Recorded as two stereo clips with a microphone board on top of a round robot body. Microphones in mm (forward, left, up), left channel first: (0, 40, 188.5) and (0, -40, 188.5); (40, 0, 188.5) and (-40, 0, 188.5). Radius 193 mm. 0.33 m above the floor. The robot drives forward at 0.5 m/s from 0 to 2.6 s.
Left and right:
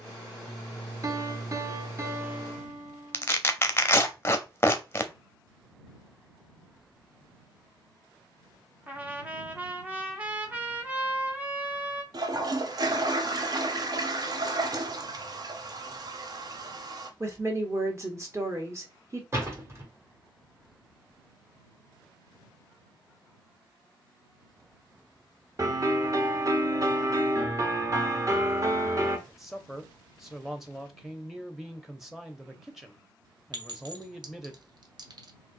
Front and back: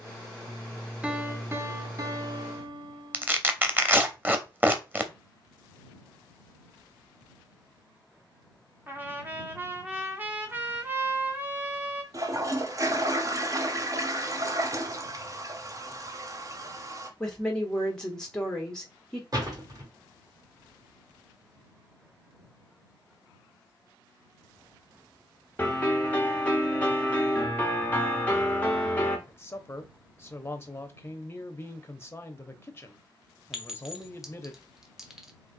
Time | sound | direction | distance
1.0 | a piano | 105° right | 0.8 m
3.1 | tearing paper | 130° left | 1.0 m
8.9 | a trumpet | 140° right | 1.3 m
12.1 | a toilet flushing | 130° right | 0.7 m
17.2 | a woman speaking | 75° right | 1.3 m
19.3 | a door slam | 145° right | 2.0 m
25.6 | a piano | 65° right | 1.4 m
29.3 | a man speaking | 5° right | 0.9 m
33.5 | a clink | 95° right | 1.1 m